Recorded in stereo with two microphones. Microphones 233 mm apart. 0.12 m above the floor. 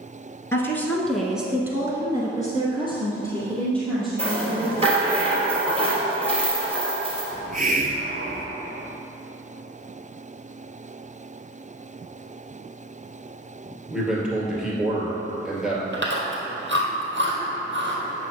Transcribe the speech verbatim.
After some days, they told him that it was their custom to take it in turns to go to the river. We've been told to keep order, and that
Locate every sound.
0.5 s a woman speaking: 10° left (ahead or behind), 1.4 m; by 5.2 s 25° right (ahead or behind), 3.5 m
4.2 s a rattle: 25° right (ahead or behind), 2.5 m
7.3 s a hiss: 35° right (ahead or behind), 1.3 m
13.9 s a man speaking: 5° right (ahead or behind), 2 m
15.9 s chewing: 55° right (ahead or behind), 1.7 m